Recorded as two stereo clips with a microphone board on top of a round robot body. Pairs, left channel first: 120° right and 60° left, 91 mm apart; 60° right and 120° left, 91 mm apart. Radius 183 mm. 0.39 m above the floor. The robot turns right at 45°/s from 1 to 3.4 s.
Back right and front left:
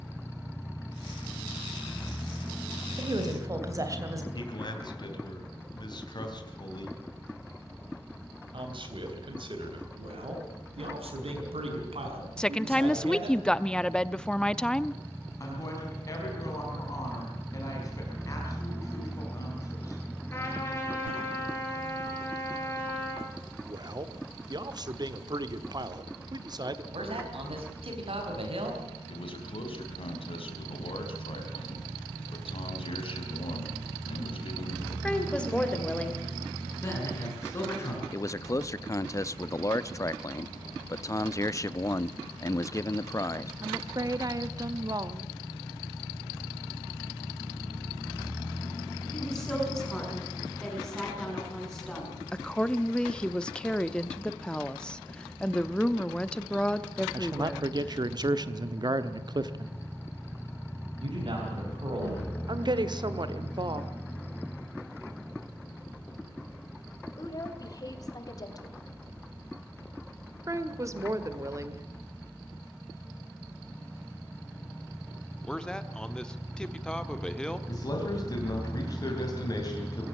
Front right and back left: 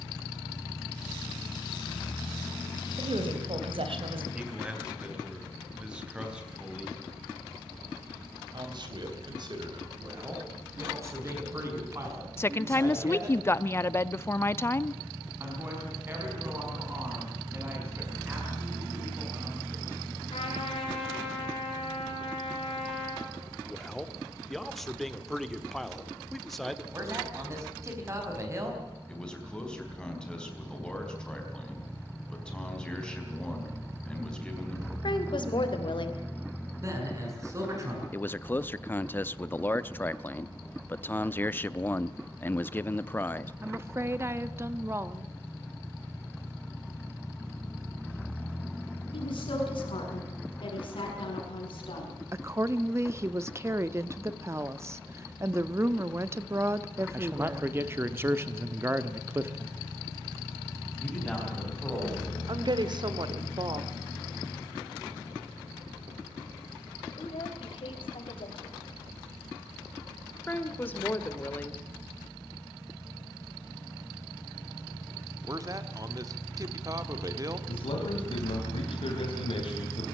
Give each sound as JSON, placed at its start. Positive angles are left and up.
{"t": 3.0, "sound": "a woman speaking", "azimuth_deg": 95, "distance_m": 3.0}
{"t": 4.3, "sound": "a man speaking", "azimuth_deg": -160, "distance_m": 3.5}
{"t": 8.5, "sound": "a man speaking", "azimuth_deg": 85, "distance_m": 4.0}
{"t": 10.0, "sound": "a man speaking", "azimuth_deg": 65, "distance_m": 5.0}
{"t": 12.4, "sound": "a woman speaking", "azimuth_deg": -50, "distance_m": 0.8}
{"t": 15.4, "sound": "a woman speaking", "azimuth_deg": -175, "distance_m": 5.5}
{"t": 20.3, "sound": "a trumpet", "azimuth_deg": -55, "distance_m": 4.0}
{"t": 23.6, "sound": "a man speaking", "azimuth_deg": 25, "distance_m": 1.5}
{"t": 26.9, "sound": "a man speaking", "azimuth_deg": 60, "distance_m": 5.0}
{"t": 29.1, "sound": "a man speaking", "azimuth_deg": -140, "distance_m": 4.5}
{"t": 35.0, "sound": "a woman speaking", "azimuth_deg": -45, "distance_m": 3.0}
{"t": 36.8, "sound": "a man speaking", "azimuth_deg": 175, "distance_m": 7.0}
{"t": 38.1, "sound": "a man speaking", "azimuth_deg": -110, "distance_m": 0.9}
{"t": 43.6, "sound": "a woman speaking", "azimuth_deg": 75, "distance_m": 1.2}
{"t": 49.1, "sound": "a woman speaking", "azimuth_deg": -35, "distance_m": 6.5}
{"t": 52.3, "sound": "a woman speaking", "azimuth_deg": 165, "distance_m": 1.1}
{"t": 57.1, "sound": "a man speaking", "azimuth_deg": 65, "distance_m": 1.4}
{"t": 61.0, "sound": "a man speaking", "azimuth_deg": 35, "distance_m": 4.5}
{"t": 62.5, "sound": "a woman speaking", "azimuth_deg": 90, "distance_m": 1.6}
{"t": 67.2, "sound": "a woman speaking", "azimuth_deg": -70, "distance_m": 2.5}
{"t": 70.5, "sound": "a woman speaking", "azimuth_deg": 5, "distance_m": 1.9}
{"t": 75.5, "sound": "a man speaking", "azimuth_deg": 160, "distance_m": 1.6}
{"t": 77.7, "sound": "a man speaking", "azimuth_deg": -70, "distance_m": 3.5}